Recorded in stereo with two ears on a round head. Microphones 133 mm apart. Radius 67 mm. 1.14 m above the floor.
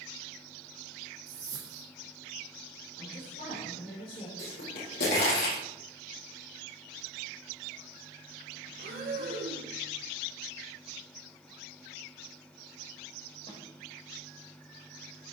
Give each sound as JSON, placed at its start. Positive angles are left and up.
{"t": 1.3, "sound": "a whoosh", "side_deg": -25, "distance_m": 2.5}
{"t": 3.0, "sound": "a woman speaking", "side_deg": 45, "distance_m": 5.0}
{"t": 4.4, "sound": "a pop", "side_deg": 85, "distance_m": 7.5}
{"t": 8.8, "sound": "breathing", "side_deg": -85, "distance_m": 4.5}
{"t": 13.5, "sound": "a snare drum", "side_deg": 35, "distance_m": 6.0}